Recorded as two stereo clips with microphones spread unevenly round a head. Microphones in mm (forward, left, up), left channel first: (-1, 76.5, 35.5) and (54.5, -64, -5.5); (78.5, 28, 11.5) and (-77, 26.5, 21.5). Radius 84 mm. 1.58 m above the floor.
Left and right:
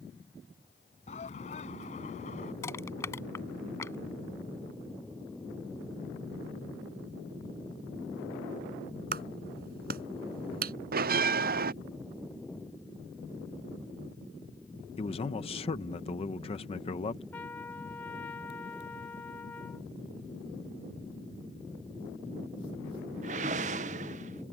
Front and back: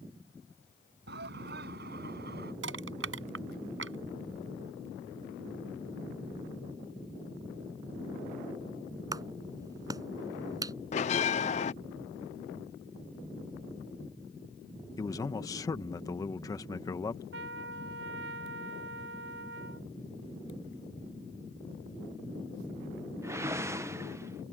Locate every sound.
1.1 s a shout: 165° left; by 2.5 s 160° left
2.6 s crushing: 175° right
9.1 s a clap: 110° right
10.9 s a bell: 50° right
15.0 s a man speaking: 70° left
17.3 s a trumpet: 175° right
23.2 s a whoosh: 115° right